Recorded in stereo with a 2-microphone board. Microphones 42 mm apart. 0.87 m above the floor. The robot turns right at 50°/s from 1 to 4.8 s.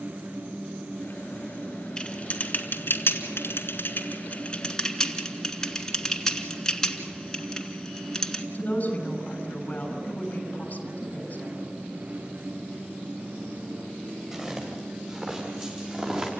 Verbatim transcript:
To those we know Arthur well, it would be impossible to get started.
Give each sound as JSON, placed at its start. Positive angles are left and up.
{"t": 2.0, "sound": "typing on a keyboard", "side_deg": 20, "distance_m": 1.8}
{"t": 8.5, "sound": "a woman speaking", "side_deg": 35, "distance_m": 7.0}
{"t": 14.3, "sound": "footsteps", "side_deg": -15, "distance_m": 6.5}